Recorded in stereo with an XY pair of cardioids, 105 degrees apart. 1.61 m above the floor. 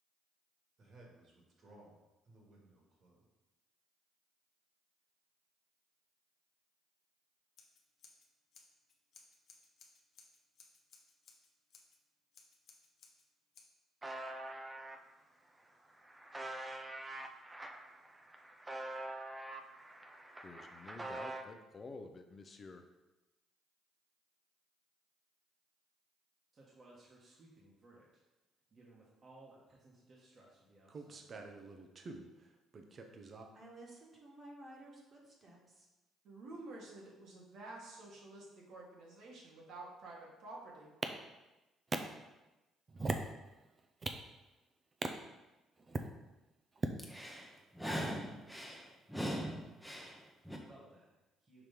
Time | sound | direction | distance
0.8 | a man speaking | 50° right | 2 m
7.6 | scissors | 60° left | 0.9 m
14.0 | a buzzer | 15° right | 0.6 m
20.4 | a man speaking | 35° left | 0.6 m
26.5 | a man speaking | 35° right | 1.3 m
30.9 | a man speaking | 40° right | 0.7 m
33.5 | a woman speaking | 35° right | 1.6 m
36.2 | a woman speaking | 70° right | 1.9 m
41.0 | a clap | 30° right | 0.5 m
47.0 | breathing | straight ahead | 0.9 m
50.7 | a man speaking | 25° right | 1.7 m